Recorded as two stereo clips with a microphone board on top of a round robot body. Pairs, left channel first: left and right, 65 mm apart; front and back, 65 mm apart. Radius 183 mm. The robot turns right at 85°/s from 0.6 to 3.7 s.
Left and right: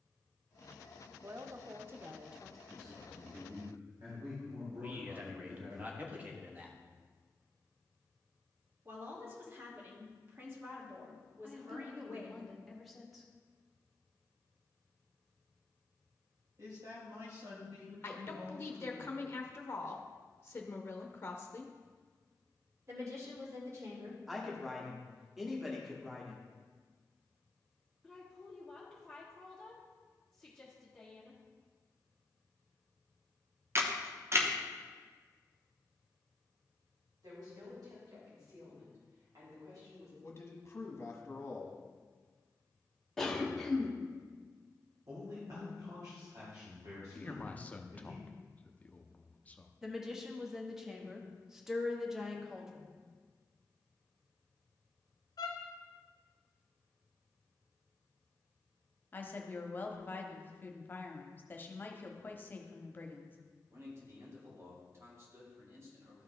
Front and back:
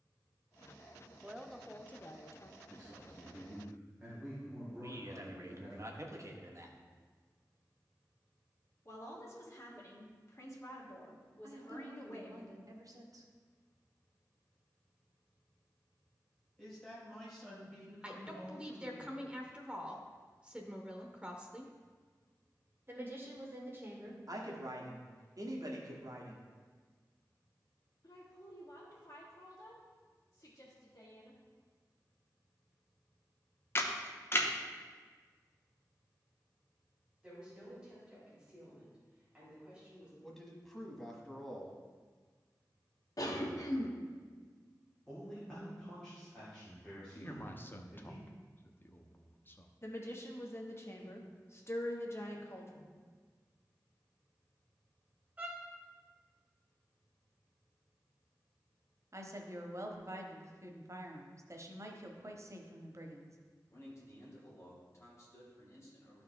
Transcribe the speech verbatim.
Boil the whole together. We, at any rate, are not implicated in that. While all this was happening, Prince Radibor was I have been hurrying working in away. London ever since. Is that my sunbeam I coming don't home believe to they're me? coming after all, said Marilla crossly. The magician was in the chamber. I could ride him. Anybody could ride him. Could I pull you out if I crawled up? Suggested Diana. There was no attempt at concealment, and the question was, what did it prove after all? Only unconscious action bears Hear my son if talking, he... said the old woman softly. The magician was in the chamber, stirring the giant cauldron. I said we were well provided with food and firearms, that she might feel quite safe from the brigands. Running to the end of the log, Tom stood for an instant over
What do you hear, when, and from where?
1.2 s a woman speaking: 115° right, 0.8 m; by 2.6 s straight ahead, 0.8 m
2.7 s a man speaking: 170° left, 2.5 m; by 5.8 s 100° right, 2.5 m
4.8 s a man speaking: 150° right, 1.4 m
8.8 s a woman speaking: 40° right, 2.5 m
11.4 s a woman speaking: straight behind, 1.5 m
16.6 s a man speaking: 85° right, 3.5 m
18.0 s a woman speaking: 120° left, 1.0 m
22.9 s a woman speaking: 130° right, 2.5 m
24.3 s a man speaking: 175° right, 1.3 m
28.0 s a woman speaking: 5° left, 1.6 m
33.8 s a camera shutter: 45° right, 1.1 m
37.2 s a woman speaking: 105° right, 3.5 m
40.2 s a man speaking: 75° left, 1.5 m
43.2 s a cough: 10° left, 1.5 m
45.1 s a man speaking: 75° right, 2.5 m
47.1 s a man speaking: 35° left, 1.0 m
49.8 s a woman speaking: 10° right, 1.4 m
55.4 s a violin: 110° left, 0.7 m
59.1 s a woman speaking: 145° left, 1.1 m
63.7 s a man speaking: 45° right, 2.5 m